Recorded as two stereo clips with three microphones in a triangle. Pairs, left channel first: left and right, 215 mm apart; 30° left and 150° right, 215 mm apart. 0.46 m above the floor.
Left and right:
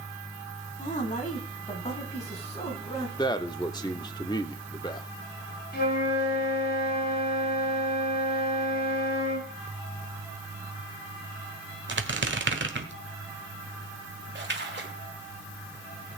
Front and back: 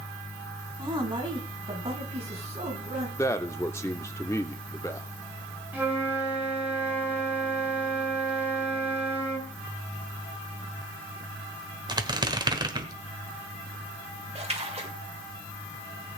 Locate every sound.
0.8 s a woman speaking: 145° left, 3 m; by 3.1 s 155° left, 4 m
3.2 s a man speaking: 80° left, 0.7 m
5.7 s a flute: 130° left, 3 m
11.9 s a squeak: 80° right, 1.2 m
14.3 s a splash: 95° right, 1.6 m